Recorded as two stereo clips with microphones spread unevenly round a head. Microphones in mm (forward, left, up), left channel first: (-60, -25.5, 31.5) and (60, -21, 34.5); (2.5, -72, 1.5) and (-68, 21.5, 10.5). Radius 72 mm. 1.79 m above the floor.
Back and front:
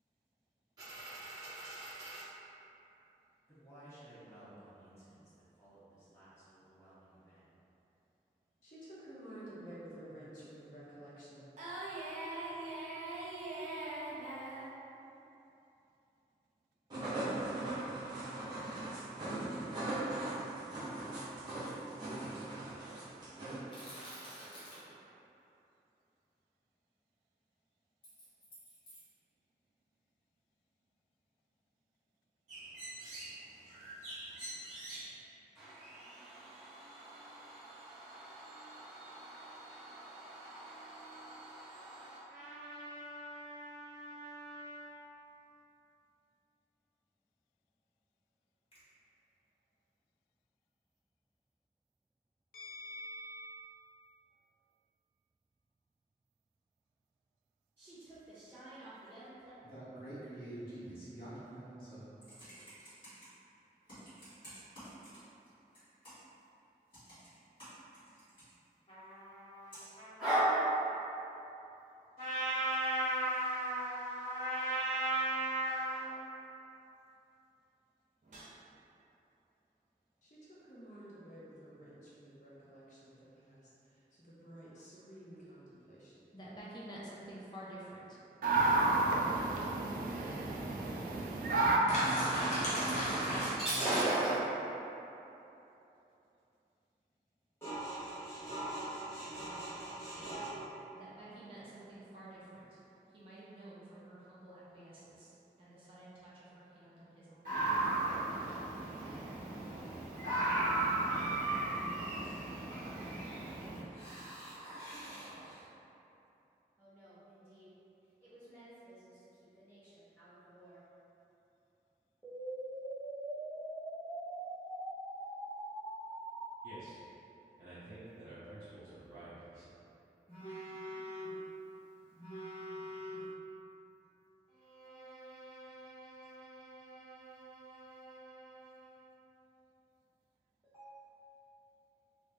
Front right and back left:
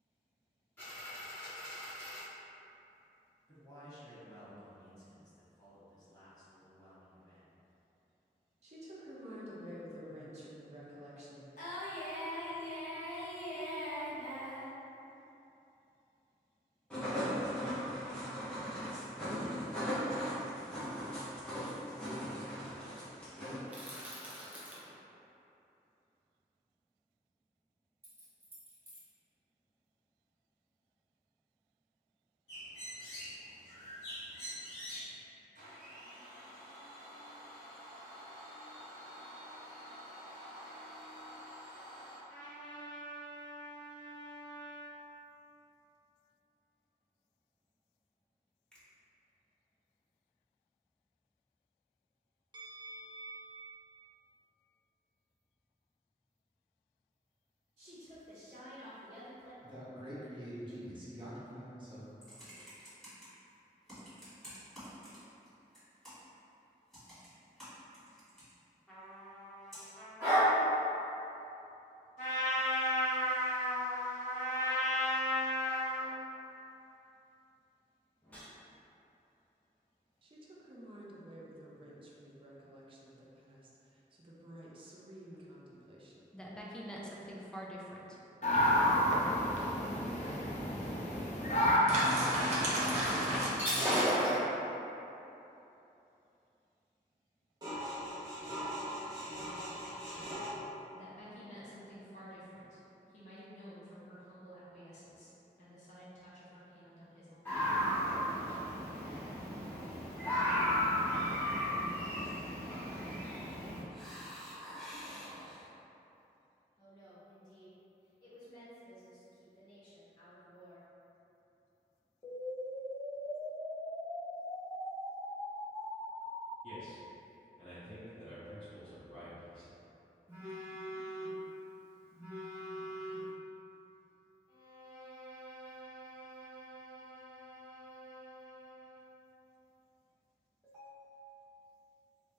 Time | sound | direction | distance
0.8 | a dropped coin | 10° left | 1.2 m
3.5 | a man speaking | 110° right | 1.4 m
8.6 | a woman speaking | 155° left | 1.0 m
11.6 | singing | 20° right | 0.7 m
16.9 | writing | 30° left | 0.8 m
23.7 | crushing | straight behind | 0.7 m
28.0 | keys jangling | 170° left | 0.9 m
32.5 | a bird | 10° right | 1.7 m
35.5 | a blender | 85° left | 0.9 m
42.3 | a trumpet | 25° left | 1.4 m
48.7 | a finger snap | 135° right | 1.2 m
52.5 | a bell | straight behind | 0.7 m
57.8 | a woman speaking | 80° left | 1.5 m
59.6 | a man speaking | 170° left | 1.2 m
62.2 | typing on a keyboard | 145° right | 1.9 m
68.9 | a trumpet | 140° right | 1.1 m
70.2 | a dog barking | 90° left | 1.5 m
72.2 | a trumpet | 25° right | 1.9 m
78.2 | a whoosh | 30° left | 0.6 m
80.2 | a woman speaking | 150° left | 0.6 m
86.3 | a woman speaking | 140° right | 0.5 m
88.4 | a scream | 5° right | 0.5 m
91.9 | frying | 140° left | 0.6 m
93.6 | breaking glass | 80° left | 0.9 m
97.6 | dishes clattering | 115° left | 0.9 m
100.9 | a woman speaking | 35° right | 1.0 m
107.5 | a scream | 25° left | 1.8 m
113.9 | a hiss | 140° right | 1.3 m
116.8 | a woman speaking | 105° right | 1.3 m
122.2 | an explosion | 95° right | 0.9 m
126.6 | a man speaking | 5° left | 0.9 m
130.3 | a phone buzzing | 165° left | 1.1 m
134.5 | a violin | 90° right | 0.9 m
140.6 | a ringtone | 60° left | 1.1 m